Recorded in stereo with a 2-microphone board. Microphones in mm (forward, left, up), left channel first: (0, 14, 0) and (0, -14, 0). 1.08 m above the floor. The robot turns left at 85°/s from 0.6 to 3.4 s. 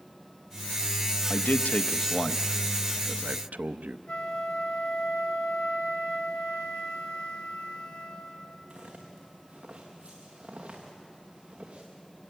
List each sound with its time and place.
1.3 s a man speaking: 80° left, 0.8 m; by 4.0 s 80° right, 0.8 m
4.1 s a flute: 60° left (ahead or behind), 2.0 m
8.7 s footsteps: 35° right (ahead or behind), 4 m; by 11.9 s 30° right (ahead or behind), 6 m